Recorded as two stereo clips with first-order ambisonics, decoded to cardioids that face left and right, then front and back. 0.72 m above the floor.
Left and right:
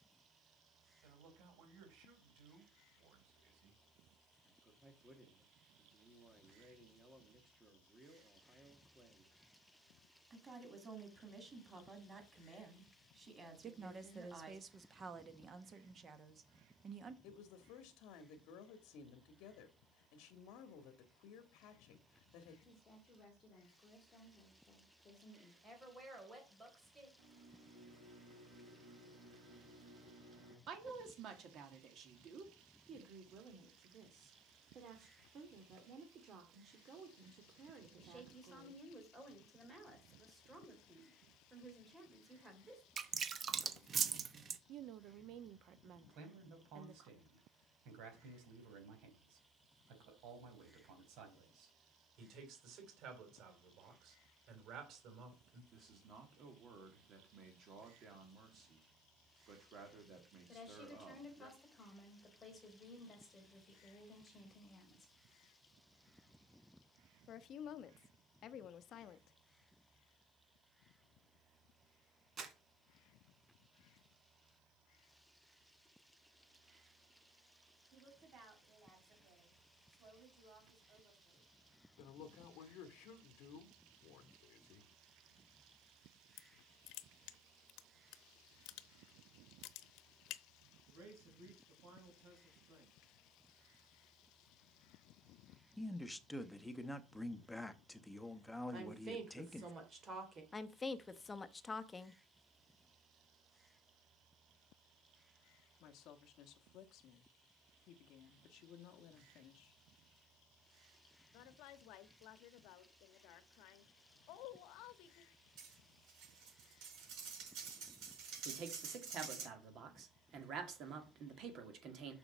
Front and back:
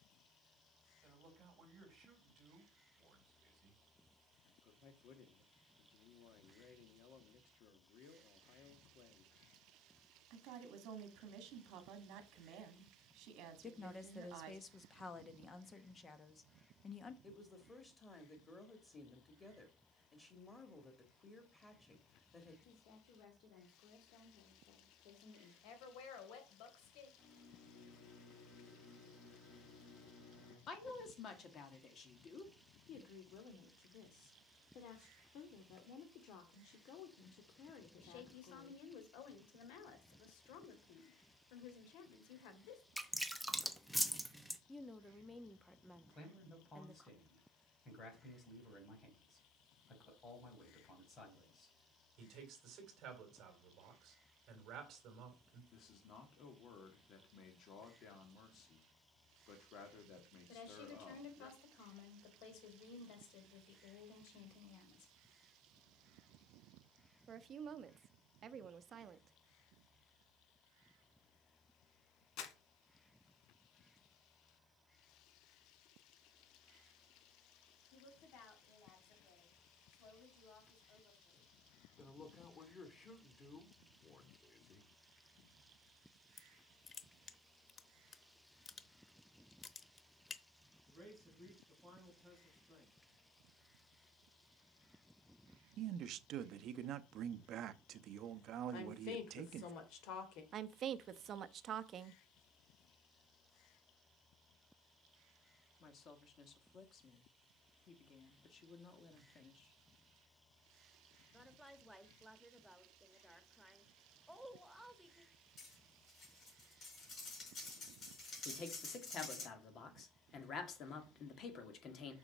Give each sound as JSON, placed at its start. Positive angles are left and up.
{"t": 1.0, "sound": "a man speaking", "azimuth_deg": -110, "distance_m": 4.0}
{"t": 4.5, "sound": "a man speaking", "azimuth_deg": -15, "distance_m": 1.7}
{"t": 10.3, "sound": "a woman speaking", "azimuth_deg": -155, "distance_m": 2.0}
{"t": 13.6, "sound": "a woman speaking", "azimuth_deg": -50, "distance_m": 1.0}
{"t": 17.2, "sound": "a woman speaking", "azimuth_deg": 70, "distance_m": 1.6}
{"t": 22.6, "sound": "a woman speaking", "azimuth_deg": 15, "distance_m": 2.5}
{"t": 25.6, "sound": "a woman speaking", "azimuth_deg": -15, "distance_m": 3.5}
{"t": 27.2, "sound": "a microwave", "azimuth_deg": -80, "distance_m": 5.5}
{"t": 30.7, "sound": "a woman speaking", "azimuth_deg": -50, "distance_m": 1.7}
{"t": 32.9, "sound": "a woman speaking", "azimuth_deg": -40, "distance_m": 1.5}
{"t": 38.0, "sound": "a woman speaking", "azimuth_deg": -15, "distance_m": 2.5}
{"t": 43.0, "sound": "dripping", "azimuth_deg": -85, "distance_m": 0.7}
{"t": 44.7, "sound": "a woman speaking", "azimuth_deg": -80, "distance_m": 0.8}
{"t": 46.1, "sound": "a man speaking", "azimuth_deg": -65, "distance_m": 4.0}
{"t": 52.2, "sound": "a man speaking", "azimuth_deg": -125, "distance_m": 4.0}
{"t": 55.7, "sound": "a man speaking", "azimuth_deg": -40, "distance_m": 1.8}
{"t": 60.5, "sound": "a woman speaking", "azimuth_deg": 15, "distance_m": 3.5}
{"t": 67.3, "sound": "a woman speaking", "azimuth_deg": 130, "distance_m": 0.6}
{"t": 72.4, "sound": "crumpling", "azimuth_deg": -30, "distance_m": 1.7}
{"t": 77.9, "sound": "a woman speaking", "azimuth_deg": -35, "distance_m": 4.5}
{"t": 82.0, "sound": "a man speaking", "azimuth_deg": 60, "distance_m": 1.6}
{"t": 86.4, "sound": "crushing", "azimuth_deg": 65, "distance_m": 0.7}
{"t": 90.9, "sound": "a man speaking", "azimuth_deg": -80, "distance_m": 5.0}
{"t": 95.8, "sound": "a man speaking", "azimuth_deg": 175, "distance_m": 0.7}
{"t": 98.7, "sound": "a woman speaking", "azimuth_deg": -30, "distance_m": 3.0}
{"t": 100.5, "sound": "a woman speaking", "azimuth_deg": 160, "distance_m": 0.6}
{"t": 105.8, "sound": "a woman speaking", "azimuth_deg": 50, "distance_m": 1.4}
{"t": 111.3, "sound": "a woman speaking", "azimuth_deg": 90, "distance_m": 1.1}
{"t": 115.6, "sound": "cutlery clinking", "azimuth_deg": -60, "distance_m": 5.0}
{"t": 118.5, "sound": "a man speaking", "azimuth_deg": -50, "distance_m": 2.0}